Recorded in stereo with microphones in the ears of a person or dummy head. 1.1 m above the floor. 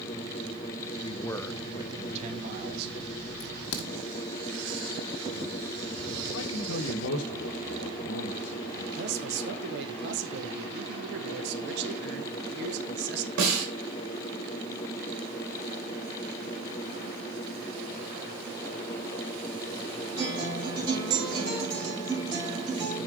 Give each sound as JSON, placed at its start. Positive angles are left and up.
{"t": 1.0, "sound": "a man speaking", "side_deg": 30, "distance_m": 0.5}
{"t": 3.4, "sound": "a crack", "side_deg": 70, "distance_m": 0.8}
{"t": 6.3, "sound": "a man speaking", "side_deg": 75, "distance_m": 0.8}
{"t": 9.0, "sound": "a man speaking", "side_deg": -55, "distance_m": 0.8}
{"t": 13.4, "sound": "a snare drum", "side_deg": -80, "distance_m": 2.5}
{"t": 20.2, "sound": "a guitar", "side_deg": -25, "distance_m": 2.0}